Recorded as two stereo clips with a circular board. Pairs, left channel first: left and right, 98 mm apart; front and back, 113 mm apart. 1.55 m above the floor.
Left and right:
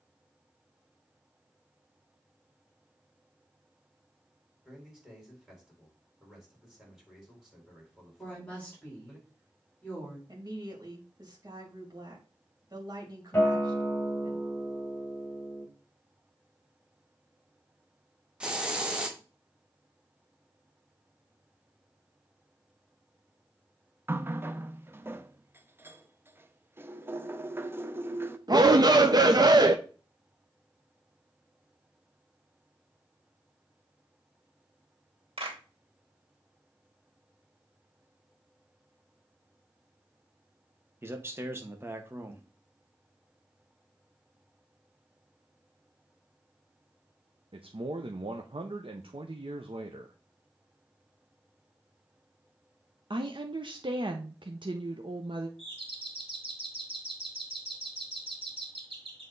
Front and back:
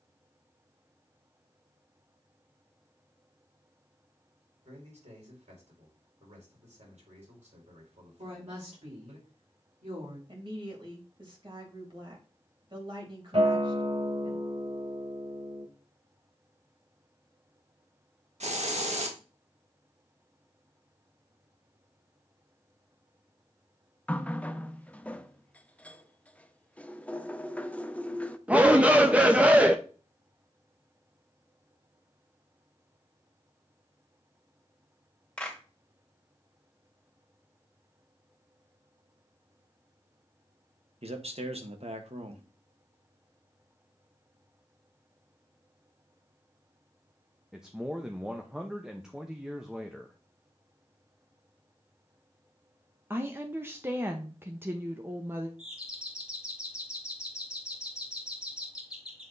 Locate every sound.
4.7 s a man speaking: straight behind, 4.5 m
8.2 s a woman speaking: 165° left, 3.5 m
10.3 s a woman speaking: 135° right, 2.5 m
13.3 s a guitar: 155° left, 2.5 m
18.4 s a hiss: 170° right, 1.3 m
24.1 s a running tap: 60° right, 0.5 m
28.5 s a shout: 105° right, 0.5 m
35.4 s a clap: 80° right, 2.5 m
41.0 s a man speaking: 155° right, 1.2 m
47.5 s a man speaking: 95° right, 0.7 m
53.1 s a woman speaking: 110° right, 0.7 m
55.6 s a doorbell: 100° right, 2.5 m